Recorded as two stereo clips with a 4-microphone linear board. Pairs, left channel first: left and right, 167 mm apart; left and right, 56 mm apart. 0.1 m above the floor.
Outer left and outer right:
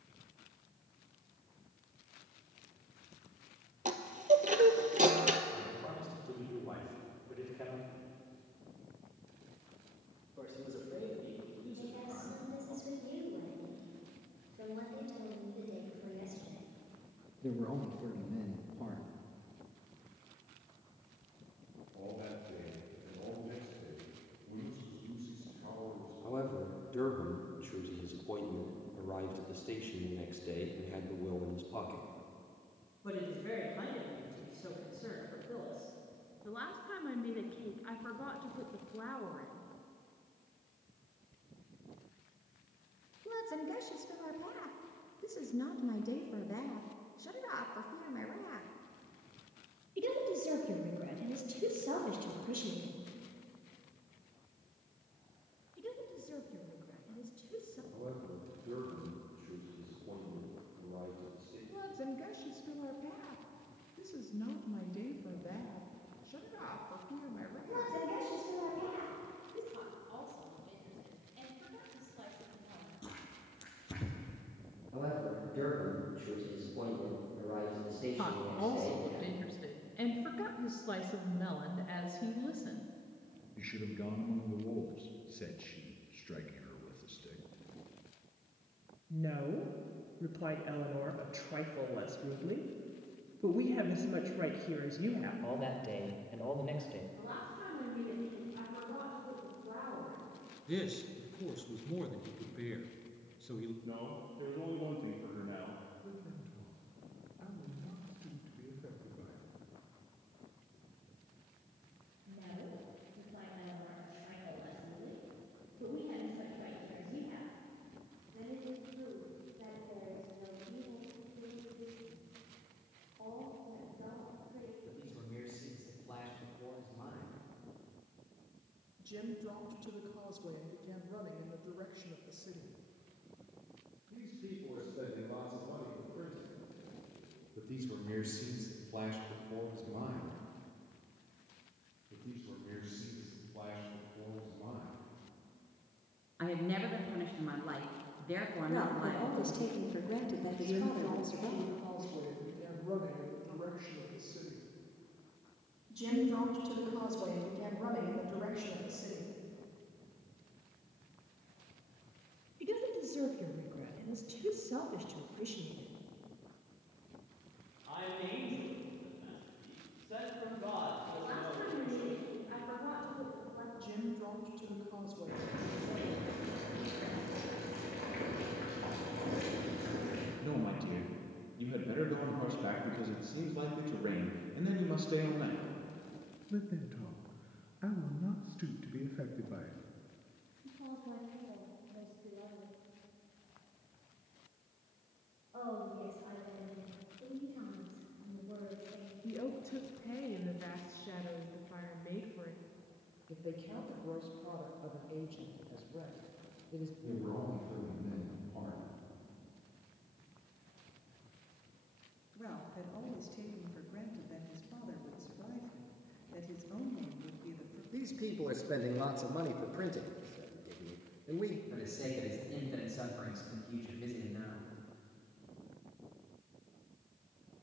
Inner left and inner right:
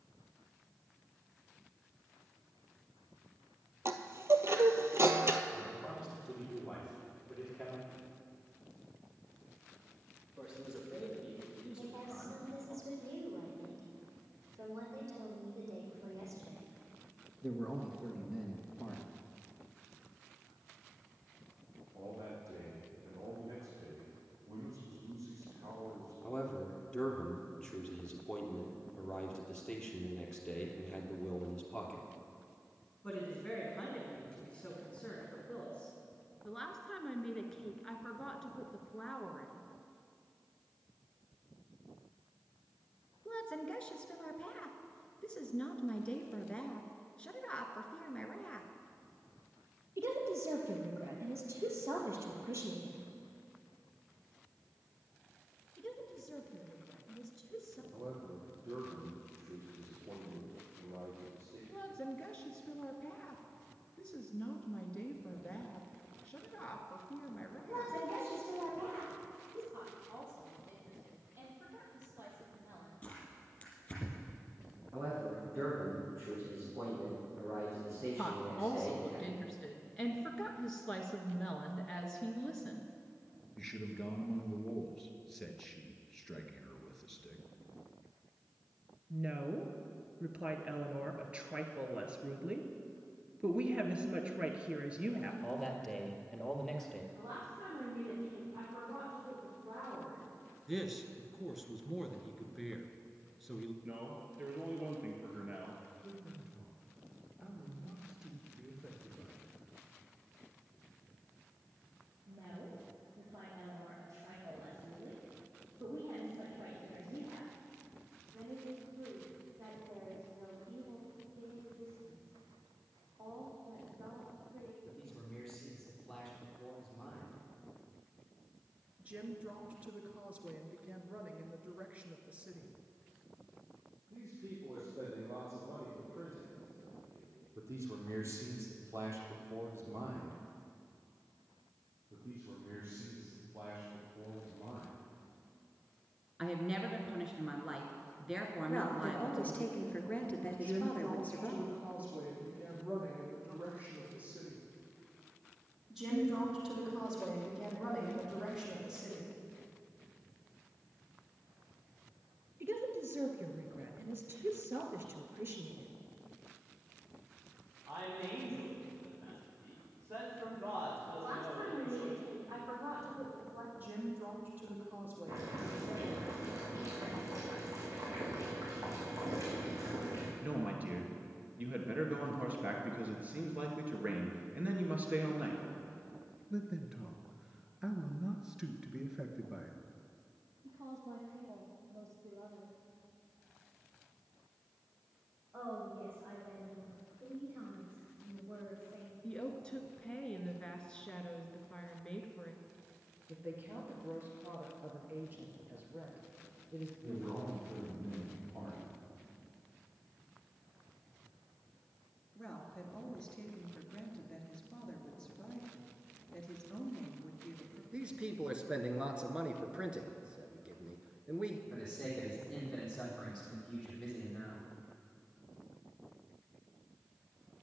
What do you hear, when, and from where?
3.9 s a chime: 50° right (ahead or behind), 0.8 m
5.5 s a man speaking: 5° right (ahead or behind), 5.5 m
10.4 s a man speaking: 10° right (ahead or behind), 4.5 m
11.8 s a woman speaking: 70° right (ahead or behind), 5 m
17.4 s a man speaking: 5° right (ahead or behind), 1.5 m
21.9 s a man speaking: 75° right (ahead or behind), 5.5 m
26.2 s a man speaking: 15° left (ahead or behind), 2.5 m
33.0 s a woman speaking: 15° left (ahead or behind), 5 m
36.5 s a woman speaking: 10° left (ahead or behind), 1.1 m
43.2 s a woman speaking: 20° left (ahead or behind), 1.1 m
50.0 s a woman speaking: 55° right (ahead or behind), 2.5 m
55.8 s a woman speaking: 10° left (ahead or behind), 1.7 m
57.9 s a man speaking: 65° right (ahead or behind), 2.5 m
61.7 s a woman speaking: 20° left (ahead or behind), 1.3 m
67.7 s a woman speaking: 50° right (ahead or behind), 5.5 m
69.7 s a woman speaking: 40° right (ahead or behind), 3 m
73.0 s tearing paper: 25° left (ahead or behind), 3.5 m
74.9 s a man speaking: 55° right (ahead or behind), 5.5 m
78.2 s a woman speaking: 10° left (ahead or behind), 1.2 m
83.6 s a man speaking: 10° left (ahead or behind), 1.3 m
89.1 s a woman speaking: 20° right (ahead or behind), 1.4 m
95.4 s a man speaking: 5° left (ahead or behind), 1.9 m
97.1 s a woman speaking: 70° right (ahead or behind), 5 m
100.7 s a man speaking: centre (ahead or behind), 1.2 m
103.8 s a man speaking: 30° right (ahead or behind), 1.7 m
106.0 s a man speaking: 10° right (ahead or behind), 2 m
112.3 s a woman speaking: 70° right (ahead or behind), 4 m
118.3 s a woman speaking: 50° right (ahead or behind), 5 m
124.8 s a man speaking: 10° left (ahead or behind), 3 m
129.0 s a woman speaking: 25° right (ahead or behind), 1.4 m
134.1 s a man speaking: 65° right (ahead or behind), 3.5 m
137.6 s a man speaking: 60° right (ahead or behind), 3 m
142.1 s a man speaking: 45° right (ahead or behind), 3 m
146.4 s a woman speaking: 10° right (ahead or behind), 1.2 m
148.7 s a woman speaking: 30° left (ahead or behind), 1.6 m
150.5 s a woman speaking: 25° right (ahead or behind), 5 m
155.9 s a woman speaking: 5° right (ahead or behind), 4.5 m
162.6 s a woman speaking: 45° right (ahead or behind), 1.4 m
167.9 s a man speaking: 45° right (ahead or behind), 6 m
171.2 s a woman speaking: 75° right (ahead or behind), 5 m
173.7 s a woman speaking: 30° right (ahead or behind), 3.5 m
175.3 s boiling: 75° right (ahead or behind), 4.5 m
180.4 s a man speaking: 30° right (ahead or behind), 2 m
186.5 s a man speaking: 10° right (ahead or behind), 1.4 m
190.6 s a woman speaking: 70° right (ahead or behind), 3.5 m
195.5 s a woman speaking: 35° right (ahead or behind), 5.5 m
199.2 s a woman speaking: 15° left (ahead or behind), 1.2 m
203.3 s a woman speaking: 35° right (ahead or behind), 2.5 m
207.0 s a man speaking: 40° right (ahead or behind), 5.5 m
212.3 s a woman speaking: 15° left (ahead or behind), 1.8 m
217.9 s a man speaking: 20° right (ahead or behind), 1.2 m
221.7 s a man speaking: 5° left (ahead or behind), 4 m